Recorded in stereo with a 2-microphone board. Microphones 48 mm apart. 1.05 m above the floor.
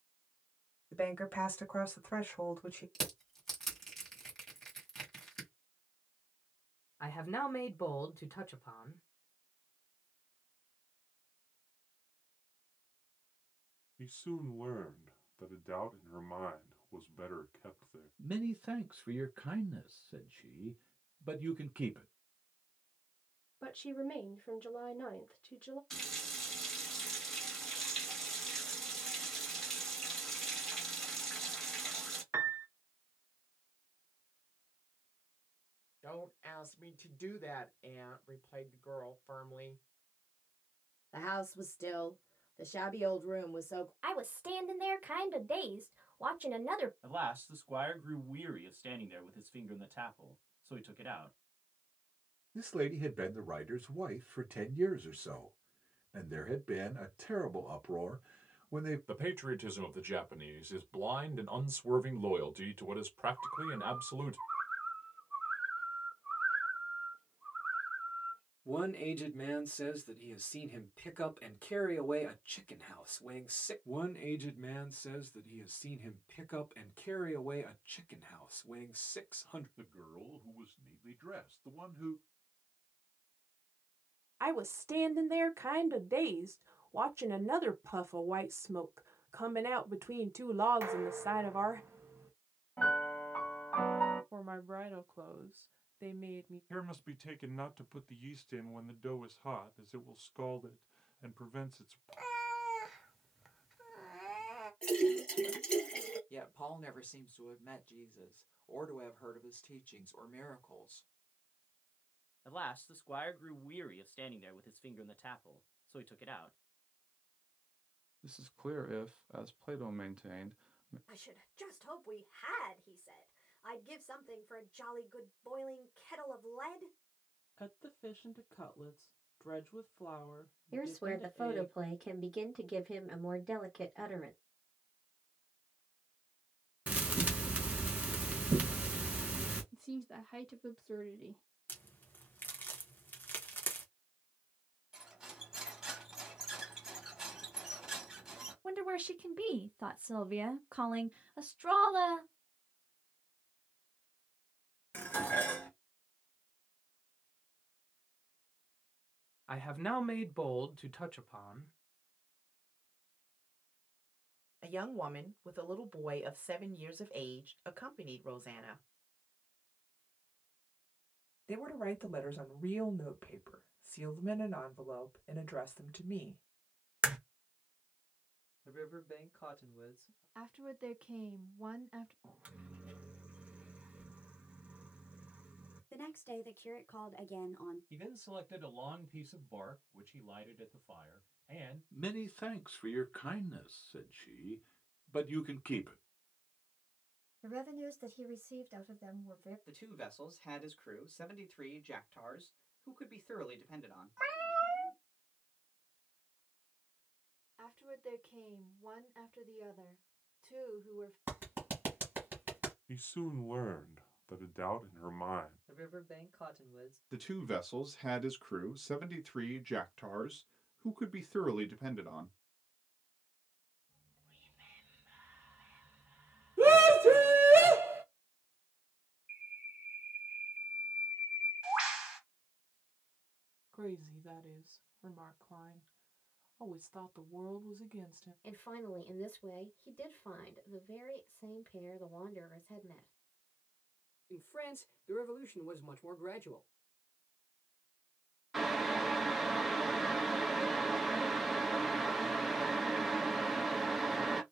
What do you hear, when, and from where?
0.9 s a woman speaking: 30° left (ahead or behind), 1.2 m; by 2.9 s 45° left (ahead or behind), 1.2 m
3.0 s crushing: 10° left (ahead or behind), 1.2 m
7.0 s a man speaking: 75° left (ahead or behind), 0.7 m
14.0 s a man speaking: 35° left (ahead or behind), 0.6 m
18.2 s a man speaking: 30° right (ahead or behind), 0.5 m
23.6 s a woman speaking: 35° left (ahead or behind), 1.0 m
25.9 s a running tap: 10° left (ahead or behind), 1.0 m
32.3 s a piano: 70° right (ahead or behind), 0.5 m
36.0 s a woman speaking: 50° left (ahead or behind), 0.8 m
41.1 s a woman speaking: 70° left (ahead or behind), 0.7 m
44.0 s a woman speaking: 35° right (ahead or behind), 0.9 m
47.0 s a man speaking: 50° right (ahead or behind), 1.0 m
52.5 s a man speaking: 30° right (ahead or behind), 0.7 m
59.1 s a man speaking: 55° right (ahead or behind), 0.8 m
63.4 s a bird: 10° right (ahead or behind), 0.6 m
68.7 s a man speaking: 35° left (ahead or behind), 1.0 m
73.8 s a man speaking: 40° left (ahead or behind), 0.8 m
79.8 s a man speaking: 25° right (ahead or behind), 0.7 m
84.4 s a woman speaking: 70° right (ahead or behind), 0.6 m
90.8 s dishes clattering: 65° right (ahead or behind), 0.7 m
92.8 s a piano: 40° left (ahead or behind), 1.1 m
94.3 s a woman speaking: 45° right (ahead or behind), 0.6 m
96.7 s a man speaking: 10° left (ahead or behind), 0.6 m
102.1 s a cat meowing: centre (ahead or behind), 0.5 m
104.8 s a splash: 20° left (ahead or behind), 1.3 m
106.3 s a woman speaking: 35° left (ahead or behind), 0.9 m
112.5 s a man speaking: 35° left (ahead or behind), 0.5 m
118.2 s a man speaking: 20° right (ahead or behind), 0.5 m
121.1 s a woman speaking: 20° left (ahead or behind), 1.0 m
127.6 s a woman speaking: 60° left (ahead or behind), 0.6 m
130.7 s a woman speaking: centre (ahead or behind), 0.9 m
136.9 s a thud: 30° right (ahead or behind), 1.1 m
139.7 s a woman speaking: centre (ahead or behind), 0.5 m
141.7 s a crack: 40° left (ahead or behind), 0.6 m
144.9 s cutlery clinking: 15° right (ahead or behind), 1.1 m
148.7 s a woman speaking: 30° right (ahead or behind), 0.5 m
154.9 s dishes clattering: 50° left (ahead or behind), 1.2 m
159.5 s a man speaking: 20° left (ahead or behind), 0.6 m
164.6 s a woman speaking: 35° right (ahead or behind), 0.9 m
171.5 s a woman speaking: 40° left (ahead or behind), 1.1 m
177.0 s a crack: 25° right (ahead or behind), 0.5 m
178.7 s a man speaking: 40° left (ahead or behind), 1.3 m
180.3 s a woman speaking: 25° right (ahead or behind), 0.5 m
182.2 s a microwave: 30° right (ahead or behind), 0.5 m
185.9 s a woman speaking: 50° left (ahead or behind), 0.7 m
187.9 s a man speaking: 40° right (ahead or behind), 1.0 m
191.9 s a man speaking: 30° left (ahead or behind), 0.9 m
197.4 s a woman speaking: 50° right (ahead or behind), 1.0 m
199.7 s a man speaking: 25° left (ahead or behind), 1.1 m
204.2 s a cat meowing: 15° right (ahead or behind), 1.2 m
207.6 s a woman speaking: 25° right (ahead or behind), 1.0 m
211.3 s a clap: 45° right (ahead or behind), 1.3 m
212.9 s a man speaking: 45° left (ahead or behind), 0.5 m
215.7 s a man speaking: 15° right (ahead or behind), 1.2 m
217.1 s a man speaking: centre (ahead or behind), 0.6 m
223.9 s whispering: 45° right (ahead or behind), 0.9 m
226.6 s a scream: 55° right (ahead or behind), 0.7 m
229.3 s a bird: 15° right (ahead or behind), 1.1 m
233.7 s a woman speaking: 35° right (ahead or behind), 0.8 m
238.4 s a woman speaking: 40° left (ahead or behind), 1.1 m
244.3 s a man speaking: 55° left (ahead or behind), 0.8 m
248.5 s boiling: 5° right (ahead or behind), 0.5 m